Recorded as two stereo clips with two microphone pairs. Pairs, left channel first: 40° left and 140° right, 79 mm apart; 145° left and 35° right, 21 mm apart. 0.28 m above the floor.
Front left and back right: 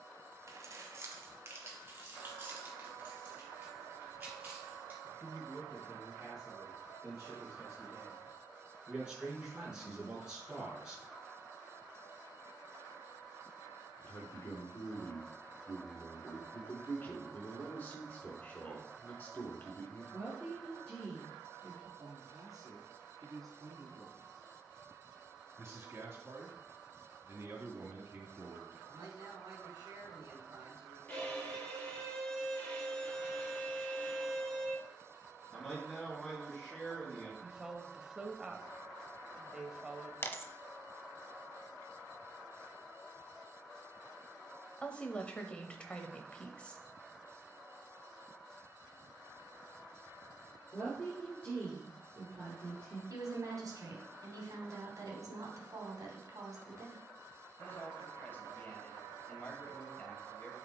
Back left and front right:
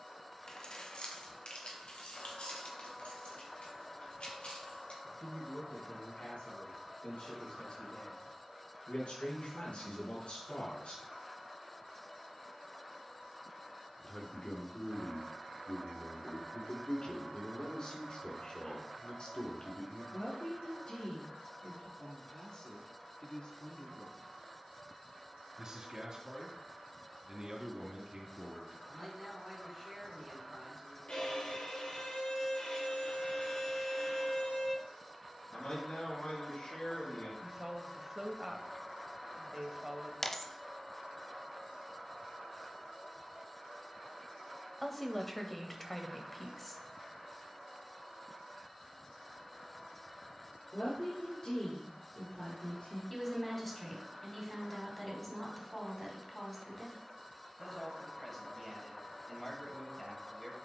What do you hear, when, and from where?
0.5 s keys jangling: 170° right, 1.3 m; by 4.9 s 150° left, 5 m
5.0 s a man speaking: 135° left, 5 m
8.9 s a man speaking: 140° left, 4 m
14.0 s a man speaking: 105° left, 3 m
20.1 s a woman speaking: 130° left, 5 m
22.0 s a man speaking: 170° right, 2.5 m
25.6 s a man speaking: 90° right, 3.5 m
28.9 s a man speaking: 140° right, 2.5 m
31.1 s a violin: 115° left, 5 m
35.5 s a man speaking: 130° left, 4.5 m
37.4 s a woman speaking: 70° right, 1.0 m
40.2 s a dropped coin: 85° left, 0.5 m
44.8 s a woman speaking: 80° left, 0.9 m
50.7 s a woman speaking: 115° left, 4 m
53.1 s a woman speaking: 135° right, 2.5 m
57.6 s a man speaking: 75° left, 1.8 m